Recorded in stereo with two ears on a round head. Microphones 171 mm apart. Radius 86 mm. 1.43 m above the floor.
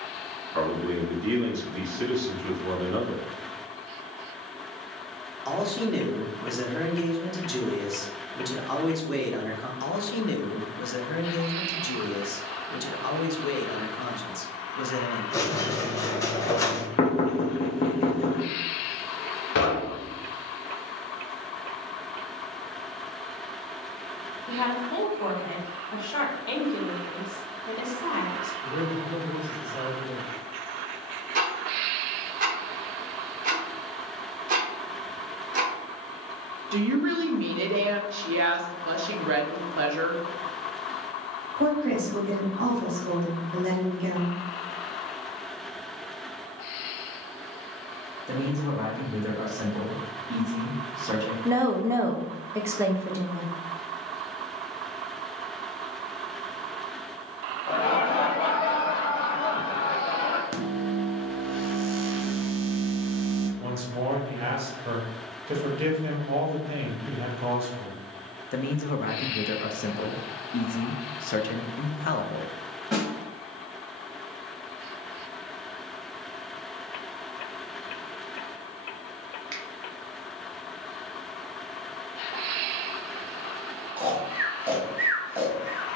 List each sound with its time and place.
0.5 s a man speaking: 70° right (ahead or behind), 1.2 m
5.5 s a man speaking: centre (ahead or behind), 0.8 m
9.8 s a man speaking: 80° left, 0.7 m
15.3 s a squeak: 15° left (ahead or behind), 0.5 m
17.0 s knocking: 30° left (ahead or behind), 0.7 m
19.6 s knocking: 60° left (ahead or behind), 0.7 m
24.5 s a woman speaking: 20° left (ahead or behind), 1.2 m
28.6 s a man speaking: 10° right (ahead or behind), 1.8 m
31.4 s ticking: 45° right (ahead or behind), 0.7 m
36.7 s a woman speaking: 70° right (ahead or behind), 0.7 m
41.6 s a woman speaking: 50° right (ahead or behind), 1.6 m
48.3 s a man speaking: 20° right (ahead or behind), 1.4 m
51.5 s a woman speaking: 15° right (ahead or behind), 0.5 m
57.7 s laughter: 25° left (ahead or behind), 0.5 m
60.5 s a microwave: 70° right (ahead or behind), 0.7 m
63.6 s a man speaking: 30° right (ahead or behind), 0.9 m
68.5 s a man speaking: 45° left (ahead or behind), 0.5 m
72.9 s a snare drum: centre (ahead or behind), 1.7 m
79.5 s a finger snap: 45° right (ahead or behind), 1.0 m
84.0 s snoring: 10° right (ahead or behind), 0.7 m